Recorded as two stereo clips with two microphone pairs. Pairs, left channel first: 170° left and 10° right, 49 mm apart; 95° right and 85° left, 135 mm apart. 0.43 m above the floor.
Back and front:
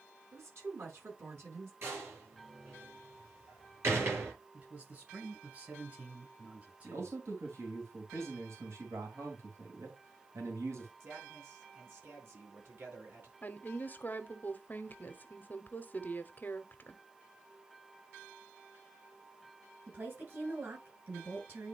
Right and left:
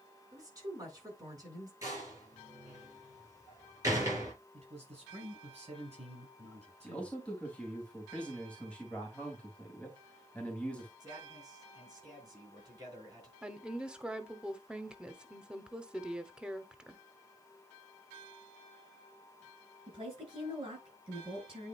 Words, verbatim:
It was too much for Thornton himself. It was the spring of seventeen ninety-two. She also took a few youthful prisoners whom she brought home to play with, and the views of Cadmus and Skaggsy were together at an indescribable frankness and simplicity of character. He placed the key in the lock, and the bolt turned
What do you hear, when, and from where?
0.3 s a woman speaking: 20° left, 5 m
1.8 s a door slam: 20° left, 7.5 m
4.5 s a man speaking: 45° left, 4.5 m
6.8 s a man speaking: 15° right, 3 m
11.0 s a man speaking: 25° left, 4.5 m
13.4 s a woman speaking: 160° left, 0.9 m
19.9 s a woman speaking: 35° left, 6 m